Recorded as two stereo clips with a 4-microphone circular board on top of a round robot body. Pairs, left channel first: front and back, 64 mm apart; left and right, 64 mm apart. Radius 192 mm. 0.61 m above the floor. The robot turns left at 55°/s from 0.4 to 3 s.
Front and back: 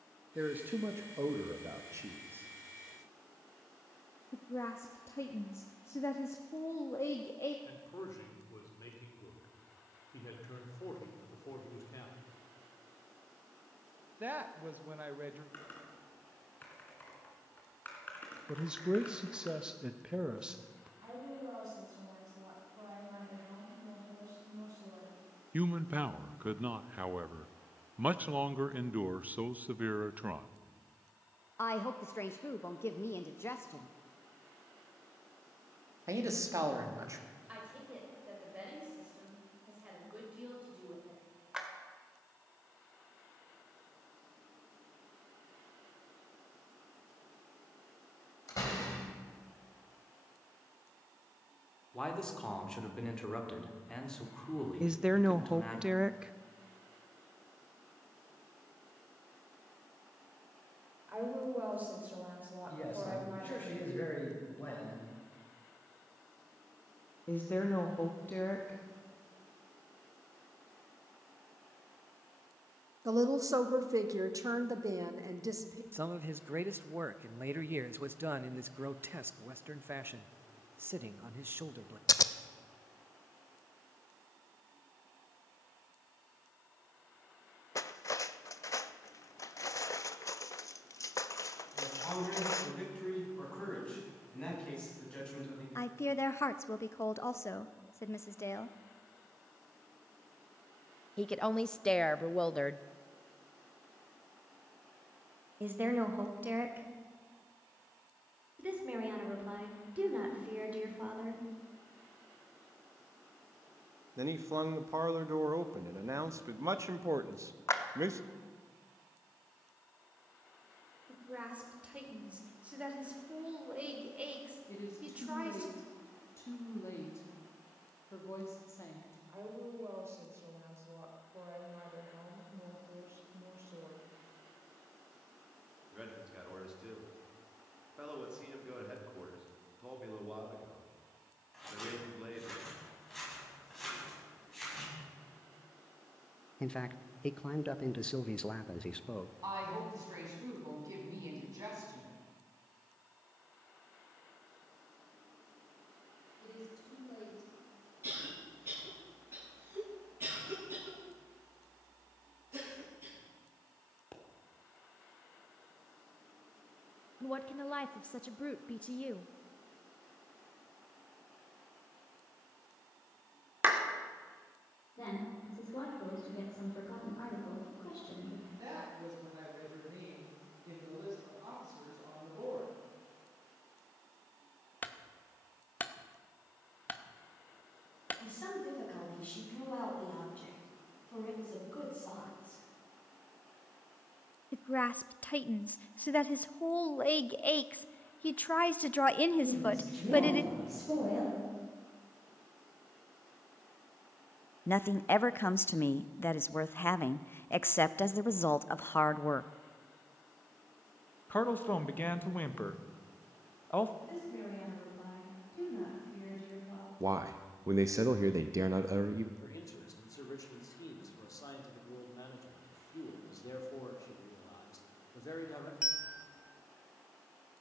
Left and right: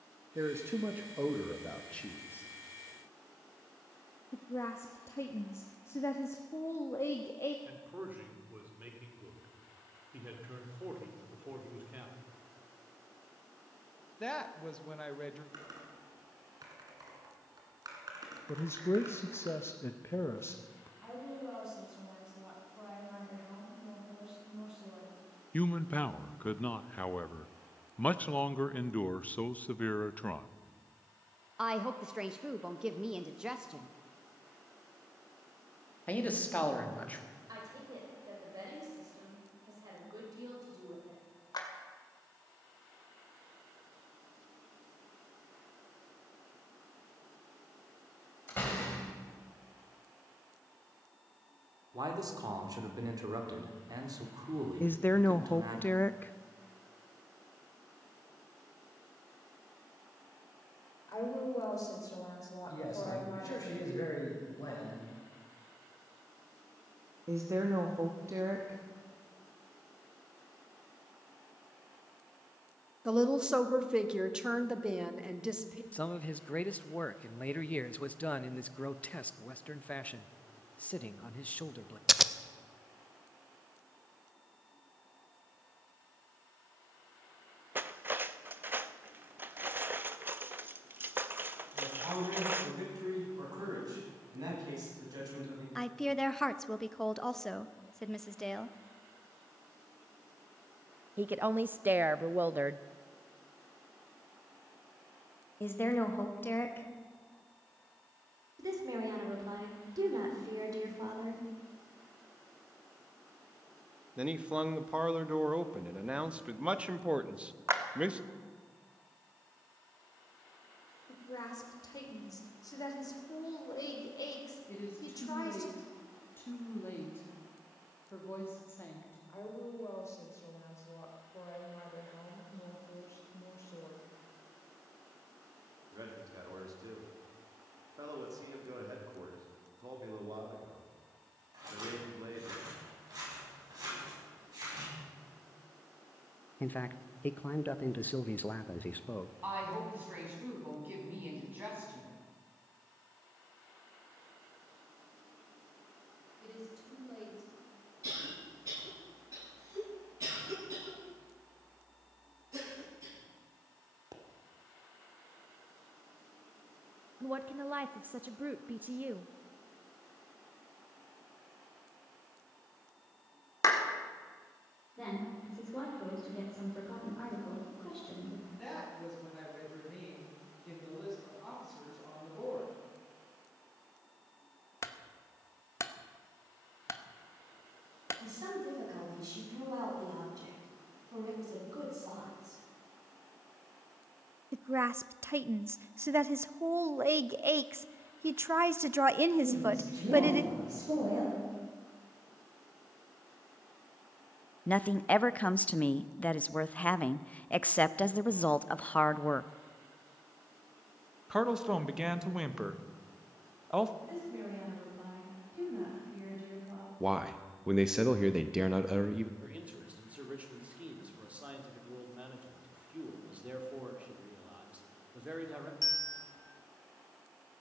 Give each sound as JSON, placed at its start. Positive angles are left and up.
{"t": 0.3, "sound": "a man speaking", "azimuth_deg": -115, "distance_m": 1.1}
{"t": 4.3, "sound": "a woman speaking", "azimuth_deg": 40, "distance_m": 1.0}
{"t": 7.7, "sound": "a man speaking", "azimuth_deg": -30, "distance_m": 2.5}
{"t": 14.2, "sound": "a woman speaking", "azimuth_deg": 155, "distance_m": 1.3}
{"t": 15.5, "sound": "typing on a keyboard", "azimuth_deg": -65, "distance_m": 2.5}
{"t": 18.5, "sound": "a man speaking", "azimuth_deg": 110, "distance_m": 0.9}
{"t": 21.0, "sound": "a woman speaking", "azimuth_deg": -170, "distance_m": 7.0}
{"t": 25.5, "sound": "a man speaking", "azimuth_deg": 135, "distance_m": 0.7}
{"t": 31.6, "sound": "a woman speaking", "azimuth_deg": -20, "distance_m": 1.0}
{"t": 36.1, "sound": "a man speaking", "azimuth_deg": 150, "distance_m": 1.9}
{"t": 37.5, "sound": "a woman speaking", "azimuth_deg": -110, "distance_m": 4.5}
{"t": 41.5, "sound": "a clap", "azimuth_deg": 100, "distance_m": 2.0}
{"t": 48.5, "sound": "a door slam", "azimuth_deg": 30, "distance_m": 3.5}
{"t": 51.9, "sound": "a man speaking", "azimuth_deg": -80, "distance_m": 2.5}
{"t": 54.8, "sound": "a woman speaking", "azimuth_deg": 115, "distance_m": 0.6}
{"t": 61.1, "sound": "a woman speaking", "azimuth_deg": 115, "distance_m": 4.0}
{"t": 62.7, "sound": "a man speaking", "azimuth_deg": 60, "distance_m": 4.5}
{"t": 67.3, "sound": "a woman speaking", "azimuth_deg": -60, "distance_m": 1.3}
{"t": 73.0, "sound": "a woman speaking", "azimuth_deg": -165, "distance_m": 1.5}
{"t": 75.9, "sound": "a man speaking", "azimuth_deg": 145, "distance_m": 0.8}
{"t": 82.1, "sound": "scissors", "azimuth_deg": -5, "distance_m": 0.7}
{"t": 87.8, "sound": "cutlery clinking", "azimuth_deg": -35, "distance_m": 0.6}
{"t": 91.7, "sound": "a man speaking", "azimuth_deg": -75, "distance_m": 6.5}
{"t": 95.8, "sound": "a woman speaking", "azimuth_deg": 10, "distance_m": 0.9}
{"t": 101.2, "sound": "a woman speaking", "azimuth_deg": -70, "distance_m": 0.5}
{"t": 105.6, "sound": "a woman speaking", "azimuth_deg": 135, "distance_m": 1.5}
{"t": 108.6, "sound": "a woman speaking", "azimuth_deg": -115, "distance_m": 3.0}
{"t": 114.2, "sound": "a man speaking", "azimuth_deg": -160, "distance_m": 1.0}
{"t": 117.7, "sound": "a clap", "azimuth_deg": -40, "distance_m": 1.2}
{"t": 121.1, "sound": "a woman speaking", "azimuth_deg": 110, "distance_m": 3.0}
{"t": 124.7, "sound": "a woman speaking", "azimuth_deg": 35, "distance_m": 2.0}
{"t": 129.3, "sound": "a woman speaking", "azimuth_deg": 135, "distance_m": 3.0}
{"t": 135.9, "sound": "a man speaking", "azimuth_deg": -105, "distance_m": 2.5}
{"t": 141.5, "sound": "scissors", "azimuth_deg": -85, "distance_m": 7.5}
{"t": 146.6, "sound": "a man speaking", "azimuth_deg": 60, "distance_m": 0.9}
{"t": 149.4, "sound": "a woman speaking", "azimuth_deg": -150, "distance_m": 5.5}
{"t": 156.4, "sound": "a woman speaking", "azimuth_deg": -10, "distance_m": 4.0}
{"t": 158.0, "sound": "a cough", "azimuth_deg": -130, "distance_m": 10.0}
{"t": 164.1, "sound": "a pop", "azimuth_deg": -70, "distance_m": 1.7}
{"t": 167.2, "sound": "a woman speaking", "azimuth_deg": -55, "distance_m": 0.7}
{"t": 173.6, "sound": "a clap", "azimuth_deg": 120, "distance_m": 2.0}
{"t": 175.0, "sound": "a woman speaking", "azimuth_deg": 5, "distance_m": 4.0}
{"t": 178.6, "sound": "a woman speaking", "azimuth_deg": 180, "distance_m": 6.5}
{"t": 184.8, "sound": "a clunk", "azimuth_deg": 55, "distance_m": 1.2}
{"t": 188.2, "sound": "a woman speaking", "azimuth_deg": -65, "distance_m": 5.5}
{"t": 194.5, "sound": "a woman speaking", "azimuth_deg": -55, "distance_m": 0.6}
{"t": 199.4, "sound": "a woman speaking", "azimuth_deg": -95, "distance_m": 9.0}
{"t": 204.7, "sound": "a woman speaking", "azimuth_deg": 30, "distance_m": 0.6}
{"t": 211.3, "sound": "a man speaking", "azimuth_deg": -20, "distance_m": 1.1}
{"t": 214.0, "sound": "a woman speaking", "azimuth_deg": -45, "distance_m": 5.5}
{"t": 217.0, "sound": "a man speaking", "azimuth_deg": -170, "distance_m": 0.7}
{"t": 219.4, "sound": "a man speaking", "azimuth_deg": -20, "distance_m": 2.5}
{"t": 225.8, "sound": "a bell", "azimuth_deg": 105, "distance_m": 1.5}